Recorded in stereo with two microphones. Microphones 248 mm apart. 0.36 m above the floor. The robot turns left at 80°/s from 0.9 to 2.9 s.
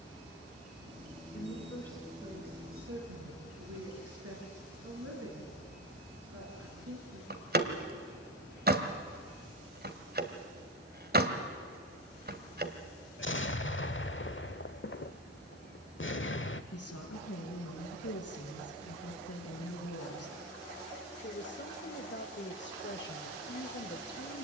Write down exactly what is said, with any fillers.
In the first place, certainly, we expect a living. But I think he saw the pain among the Philistines and helped them in their wars. There is something about the expression, even the tiny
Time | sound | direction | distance
1.3 | a woman speaking | 50° left (ahead or behind) | 6 m
7.3 | a door slam | 40° right (ahead or behind) | 1.5 m
13.2 | an explosion | 50° left (ahead or behind) | 0.8 m
16.7 | a woman speaking | 75° left (ahead or behind) | 5 m
21.2 | a woman speaking | 45° left (ahead or behind) | 1.4 m